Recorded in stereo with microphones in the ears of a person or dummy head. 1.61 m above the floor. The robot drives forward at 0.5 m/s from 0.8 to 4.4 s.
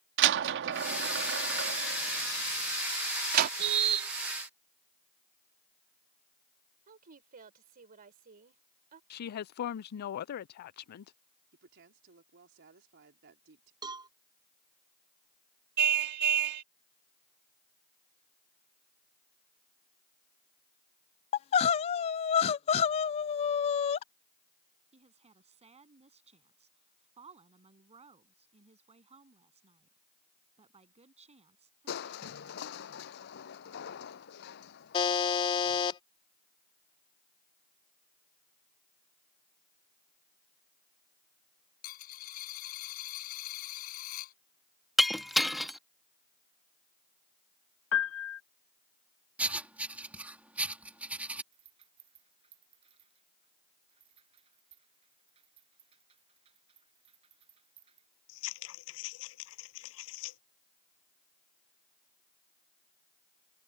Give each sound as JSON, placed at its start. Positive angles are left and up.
{"t": 0.2, "sound": "a door slam", "side_deg": -65}
{"t": 3.6, "sound": "a car horn", "side_deg": -60}
{"t": 6.9, "sound": "a woman speaking", "side_deg": -45}
{"t": 9.1, "sound": "a woman speaking", "side_deg": 60}
{"t": 11.5, "sound": "a woman speaking", "side_deg": -65}
{"t": 13.8, "sound": "a cowbell", "side_deg": -20}
{"t": 15.8, "sound": "a car horn", "side_deg": -60}
{"t": 21.3, "sound": "crying", "side_deg": 30}
{"t": 24.9, "sound": "a woman speaking", "side_deg": -30}
{"t": 31.9, "sound": "crushing", "side_deg": 60}
{"t": 34.9, "sound": "a buzzer", "side_deg": 25}
{"t": 41.8, "sound": "a dropped coin", "side_deg": 50}
{"t": 45.0, "sound": "breaking glass", "side_deg": 0}
{"t": 47.9, "sound": "a piano", "side_deg": 75}
{"t": 49.4, "sound": "writing", "side_deg": -5}
{"t": 51.5, "sound": "a rattle", "side_deg": -35}
{"t": 58.3, "sound": "scissors", "side_deg": 80}